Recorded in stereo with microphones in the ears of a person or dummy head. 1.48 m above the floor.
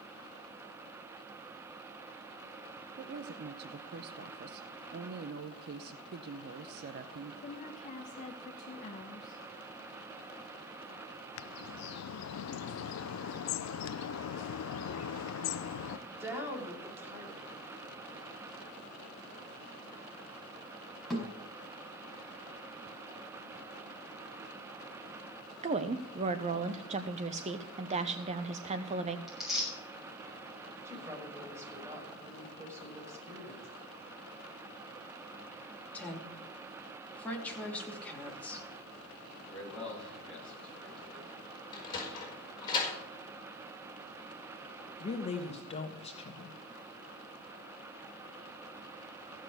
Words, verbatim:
It wasn't much of a post office, only an old case of pigeonholes set up in... Then her calves head for two hours. Down with the title. Going, roared Roland, jumping to his feet and dashing down his pen full of ink. She probably has forgotten any personal experience. Ten. French roast with carrots. Very well, yes. Real ladies don't, Miss Chan.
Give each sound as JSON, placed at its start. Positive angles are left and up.
{"t": 3.0, "sound": "a woman speaking", "side_deg": -55, "distance_m": 0.7}
{"t": 7.4, "sound": "a woman speaking", "side_deg": 35, "distance_m": 0.9}
{"t": 11.4, "sound": "a bird", "side_deg": 75, "distance_m": 0.6}
{"t": 16.1, "sound": "a woman speaking", "side_deg": -10, "distance_m": 4.0}
{"t": 21.1, "sound": "a thud", "side_deg": 0, "distance_m": 4.5}
{"t": 25.6, "sound": "a woman speaking", "side_deg": -40, "distance_m": 0.8}
{"t": 29.3, "sound": "tearing paper", "side_deg": 0, "distance_m": 6.5}
{"t": 30.9, "sound": "a woman speaking", "side_deg": -10, "distance_m": 5.5}
{"t": 35.9, "sound": "a woman speaking", "side_deg": 10, "distance_m": 3.0}
{"t": 39.5, "sound": "a man speaking", "side_deg": 10, "distance_m": 9.0}
{"t": 41.7, "sound": "a sliding door", "side_deg": 30, "distance_m": 5.0}
{"t": 45.0, "sound": "a woman speaking", "side_deg": 25, "distance_m": 1.5}